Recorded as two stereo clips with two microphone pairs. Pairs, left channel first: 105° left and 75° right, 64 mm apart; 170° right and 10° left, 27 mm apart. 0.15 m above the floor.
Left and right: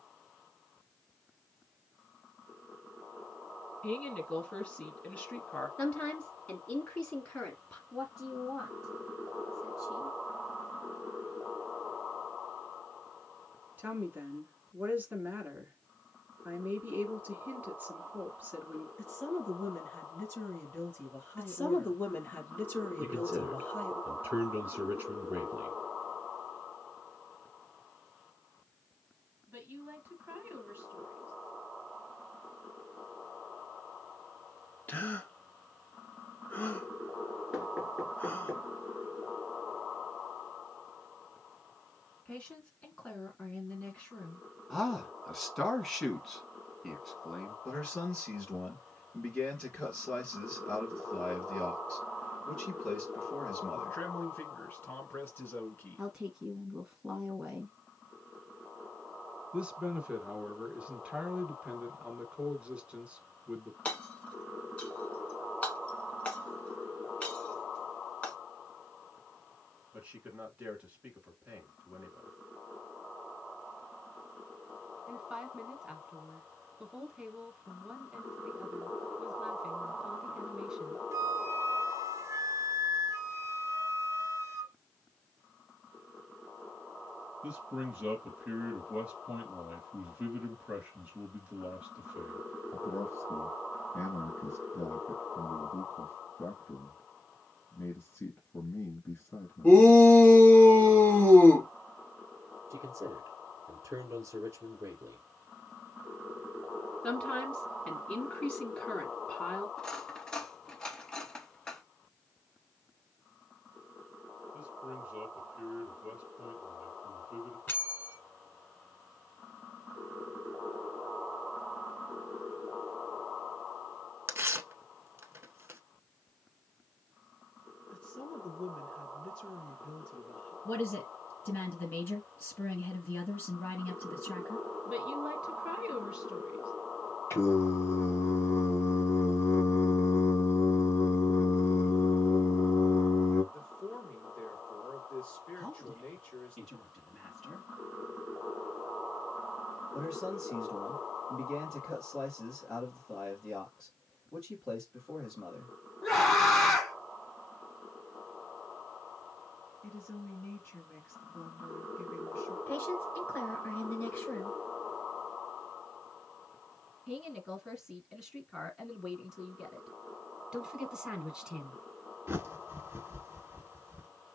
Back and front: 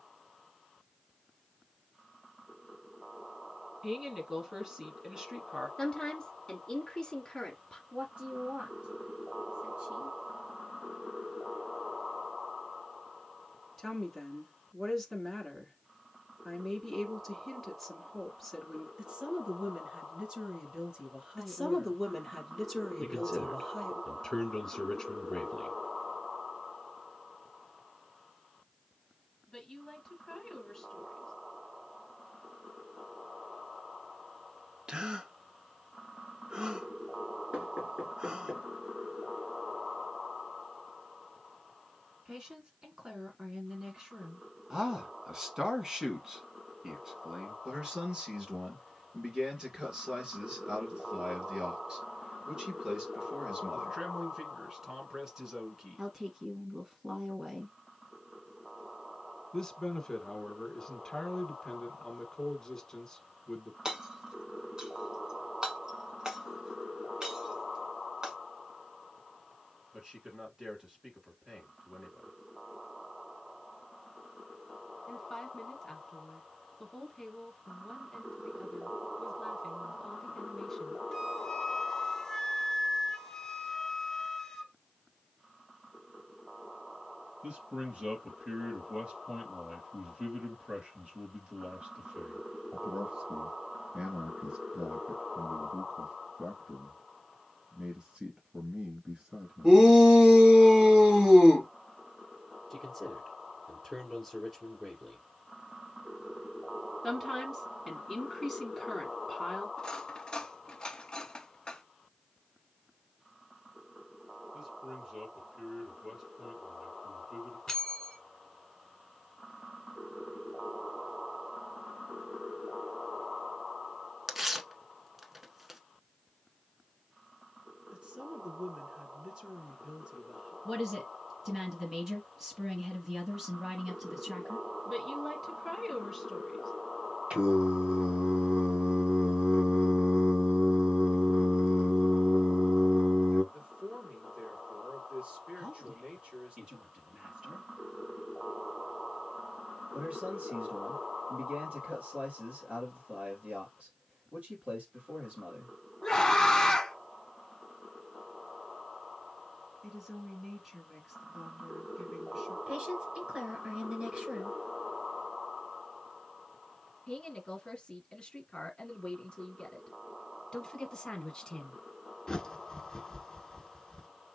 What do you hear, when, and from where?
3.8 s a woman speaking: 55° left, 1.1 m
5.8 s a woman speaking: 150° left, 1.1 m
7.9 s a woman speaking: 15° left, 2.0 m
13.8 s a woman speaking: 70° right, 1.3 m
19.0 s a woman speaking: 55° left, 2.0 m
21.4 s a woman speaking: 95° left, 1.2 m
23.0 s a man speaking: 105° right, 1.8 m
29.5 s a woman speaking: 95° right, 1.9 m
34.9 s a gasp: 60° left, 0.7 m
37.5 s knocking: straight ahead, 1.8 m
42.2 s a woman speaking: 50° left, 1.5 m
44.7 s a man speaking: 20° left, 1.1 m
47.6 s a man speaking: 45° left, 2.0 m
53.7 s a man speaking: 70° left, 1.6 m
56.0 s a woman speaking: 20° right, 1.0 m
59.5 s a man speaking: 120° right, 1.1 m
63.9 s hammering: 50° left, 1.0 m
69.9 s a man speaking: 25° right, 2.0 m
75.1 s a woman speaking: 115° right, 1.0 m
81.1 s a flute: 100° right, 0.7 m
87.4 s a man speaking: 10° right, 2 m
92.7 s a man speaking: 70° left, 1.8 m
99.6 s a shout: 60° left, 1.8 m
102.7 s a man speaking: 80° right, 1.3 m
107.0 s a woman speaking: 95° left, 1.3 m
109.8 s cutlery clinking: 170° left, 0.7 m
114.5 s a man speaking: 25° right, 1.9 m
117.7 s a bell: 135° left, 1.8 m
124.3 s tearing paper: 65° right, 0.5 m
127.9 s a woman speaking: 40° left, 1.4 m
130.7 s a woman speaking: 75° left, 1.9 m
134.8 s a woman speaking: 80° right, 1.1 m
137.3 s singing: 55° left, 1.2 m
143.5 s a man speaking: 35° left, 1.9 m
145.6 s a woman speaking: 20° left, 2.0 m
149.9 s a man speaking: 20° left, 1.9 m
156.0 s a scream: straight behind, 1.3 m
159.8 s a woman speaking: 80° left, 1.8 m
162.7 s a woman speaking: 50° left, 1.9 m
167.1 s a woman speaking: 155° right, 1.6 m
170.5 s a woman speaking: 135° right, 1.1 m
172.3 s a bird: 110° right, 0.8 m